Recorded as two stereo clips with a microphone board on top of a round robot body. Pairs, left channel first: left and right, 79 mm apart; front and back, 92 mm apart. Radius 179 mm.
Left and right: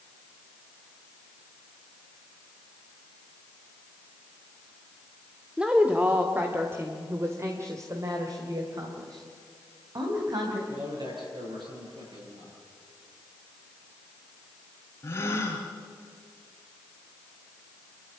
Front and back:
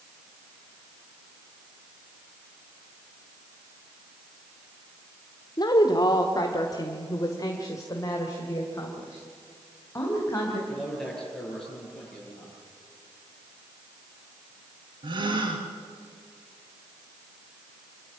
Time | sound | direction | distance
5.6 | a woman speaking | 15° right | 1.6 m
10.7 | a man speaking | 80° right | 9 m
15.0 | a gasp | 150° left | 3.5 m